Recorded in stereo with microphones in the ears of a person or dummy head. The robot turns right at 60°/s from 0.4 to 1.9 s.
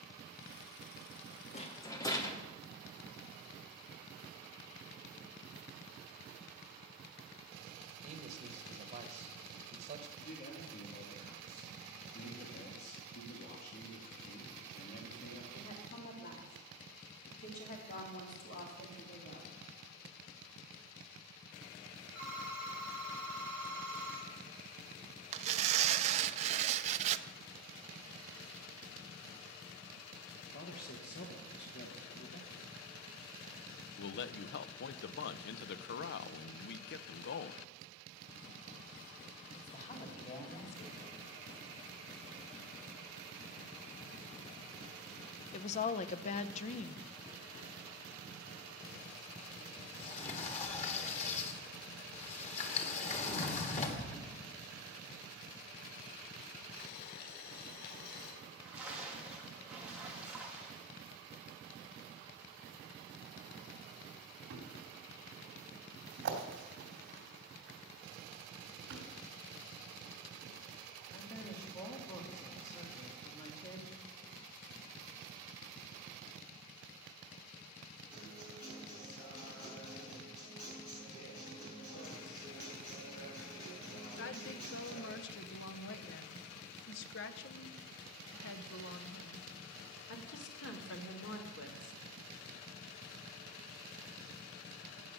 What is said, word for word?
Aimlessness is a vice. In such big energy in those areas. Reading the books, even watching the food, and everything else. It had come at last. Kitcher had gone once too often to the well. Father said someone was going to come back. We'll let you help point the bunch into the corral when we get them going. It was all like a bad dream. Big fellow Marster's a long way now. And scratching had belonged to him. I've just come from the northwest.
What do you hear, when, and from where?
1.5 s a rattle: 40° left (ahead or behind), 1.2 m; by 2.5 s 20° left (ahead or behind), 1.2 m
8.0 s a man speaking: 50° right (ahead or behind), 1.0 m
10.2 s a man speaking: 55° left (ahead or behind), 2.5 m
15.5 s a woman speaking: 50° left (ahead or behind), 3 m
22.1 s a phone ringing: centre (ahead or behind), 2.5 m
25.3 s tearing paper: 40° right (ahead or behind), 0.6 m
30.5 s a man speaking: 65° left (ahead or behind), 1.3 m
34.0 s a man speaking: 60° left (ahead or behind), 0.5 m
39.5 s a woman speaking: 40° left (ahead or behind), 2.5 m
45.5 s a woman speaking: 40° left (ahead or behind), 0.5 m
49.8 s a sliding door: 35° left (ahead or behind), 1.9 m
56.7 s boiling: 60° left (ahead or behind), 5 m
58.4 s a splash: centre (ahead or behind), 2 m
64.5 s a thud: 60° right (ahead or behind), 2.5 m
71.1 s a woman speaking: 25° left (ahead or behind), 2.5 m
78.1 s a guitar: 45° left (ahead or behind), 3 m
84.2 s a woman speaking: 60° left (ahead or behind), 1.0 m
90.1 s a woman speaking: 85° left, 2 m